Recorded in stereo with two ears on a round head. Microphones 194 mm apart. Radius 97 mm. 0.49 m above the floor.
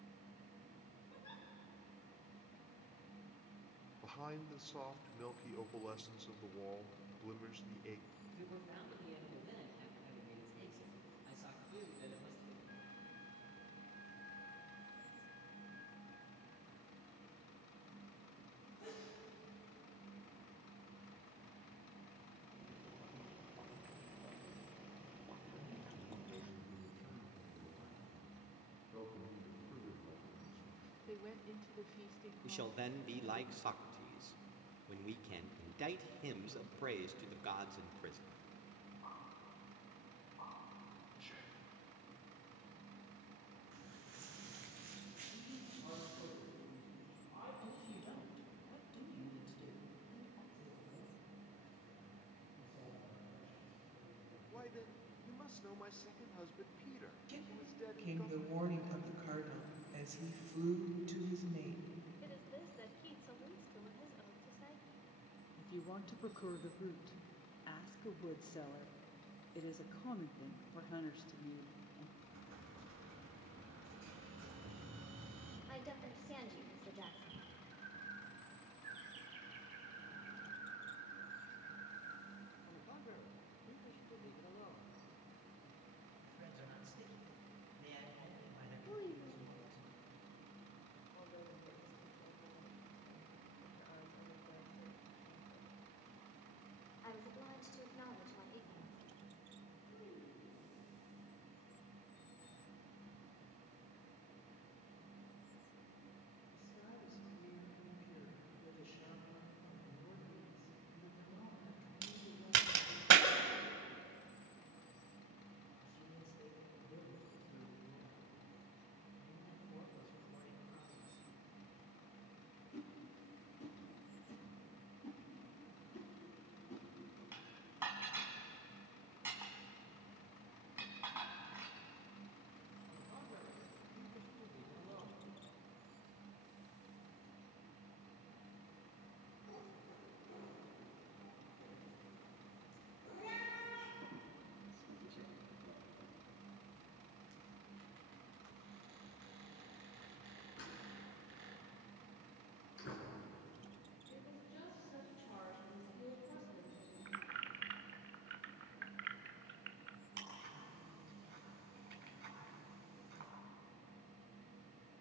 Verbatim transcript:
Behind the soft, milky opalescence of the wall glimmers the egg. If it were found that the animal then hadn't having made its eggs yet, I saw clearly that it must have been... They went into the feasting hall. We shall then be like Socrates, when we can indite hymns of praise to the gods in prison. I wish you don't. What do you need to do? Why then, you must know my second husband, Peter, who is dead in came the warning of the cardinal as he flew to his mate. It is this that he summons Philip his own to say. If you want to procure the root, ask a wood seller. It is a common thing for hunters to use. I don't understand you, Mister Jackson. Oh, bugger! Think I should leave it alone. Friends are not sticky. May I help if I have anything to eat? Although the face is like mine, but her eyes are like dancers. I was obliged to acknowledge my ignorance. The sky was clear and pure, with a shower of the northeast, and the thermometer twenty-one. She may stay in the room until we meet up. Only four of us reporting copies.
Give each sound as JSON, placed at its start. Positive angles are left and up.
{"t": 1.1, "sound": "a giggle", "side_deg": 25, "distance_m": 5.0}
{"t": 4.0, "sound": "a man speaking", "side_deg": 0, "distance_m": 0.8}
{"t": 8.3, "sound": "a man speaking", "side_deg": -30, "distance_m": 4.0}
{"t": 12.7, "sound": "a flute", "side_deg": -65, "distance_m": 3.0}
{"t": 18.8, "sound": "a sneeze", "side_deg": 75, "distance_m": 6.0}
{"t": 22.5, "sound": "boiling", "side_deg": -10, "distance_m": 1.8}
{"t": 25.5, "sound": "a man speaking", "side_deg": -5, "distance_m": 5.0}
{"t": 31.1, "sound": "a woman speaking", "side_deg": -5, "distance_m": 0.8}
{"t": 32.4, "sound": "a man speaking", "side_deg": -35, "distance_m": 0.9}
{"t": 39.0, "sound": "a pop", "side_deg": 70, "distance_m": 9.0}
{"t": 41.2, "sound": "whispering", "side_deg": 0, "distance_m": 1.0}
{"t": 43.7, "sound": "footsteps", "side_deg": -65, "distance_m": 2.5}
{"t": 45.3, "sound": "a man speaking", "side_deg": 35, "distance_m": 8.0}
{"t": 47.6, "sound": "a woman speaking", "side_deg": 25, "distance_m": 3.0}
{"t": 50.5, "sound": "a man speaking", "side_deg": 5, "distance_m": 7.0}
{"t": 54.5, "sound": "a man speaking", "side_deg": 5, "distance_m": 0.9}
{"t": 57.3, "sound": "a woman speaking", "side_deg": -35, "distance_m": 2.5}
{"t": 62.2, "sound": "a woman speaking", "side_deg": 10, "distance_m": 1.4}
{"t": 65.6, "sound": "a woman speaking", "side_deg": 20, "distance_m": 0.7}
{"t": 72.2, "sound": "an explosion", "side_deg": -70, "distance_m": 6.0}
{"t": 75.7, "sound": "a woman speaking", "side_deg": 0, "distance_m": 1.4}
{"t": 77.0, "sound": "a bird", "side_deg": -35, "distance_m": 3.0}
{"t": 82.7, "sound": "a man speaking", "side_deg": 35, "distance_m": 1.0}
{"t": 86.2, "sound": "a man speaking", "side_deg": -70, "distance_m": 3.0}
{"t": 88.8, "sound": "a child speaking", "side_deg": 15, "distance_m": 0.7}
{"t": 91.2, "sound": "a woman speaking", "side_deg": 35, "distance_m": 2.0}
{"t": 97.0, "sound": "a woman speaking", "side_deg": 15, "distance_m": 1.9}
{"t": 99.9, "sound": "a child speaking", "side_deg": 50, "distance_m": 4.0}
{"t": 106.5, "sound": "a woman speaking", "side_deg": 40, "distance_m": 9.0}
{"t": 112.0, "sound": "a crack", "side_deg": -70, "distance_m": 2.5}
{"t": 115.8, "sound": "a man speaking", "side_deg": 65, "distance_m": 5.0}
{"t": 122.7, "sound": "a whoosh", "side_deg": 35, "distance_m": 5.0}
{"t": 127.3, "sound": "dishes clattering", "side_deg": -10, "distance_m": 2.5}
{"t": 132.9, "sound": "a man speaking", "side_deg": -30, "distance_m": 4.0}
{"t": 139.4, "sound": "a cat meowing", "side_deg": 50, "distance_m": 7.0}
{"t": 144.0, "sound": "a squeak", "side_deg": -50, "distance_m": 4.5}
{"t": 150.6, "sound": "a door slam", "side_deg": 55, "distance_m": 5.0}
{"t": 154.1, "sound": "a woman speaking", "side_deg": 50, "distance_m": 8.0}
{"t": 157.1, "sound": "keys jangling", "side_deg": -50, "distance_m": 0.8}
{"t": 160.2, "sound": "ticking", "side_deg": -45, "distance_m": 5.5}